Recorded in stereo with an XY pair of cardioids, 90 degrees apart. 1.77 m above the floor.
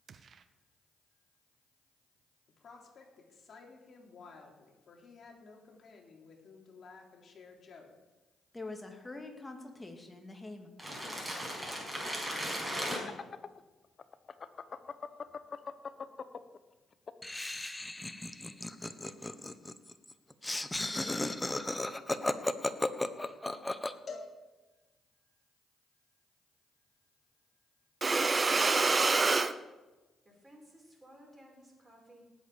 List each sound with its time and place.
0.1 s a gunshot: 55° right, 0.9 m
2.5 s a woman speaking: 50° left, 3.5 m
8.5 s a woman speaking: 10° left, 2.5 m
10.8 s crumpling: 20° right, 5.5 m
13.1 s laughter: 40° left, 1.1 m
17.2 s laughter: 5° left, 1.2 m
24.1 s a cowbell: 40° left, 3 m
28.0 s breathing: 35° right, 0.7 m
30.2 s a woman speaking: 25° right, 5.5 m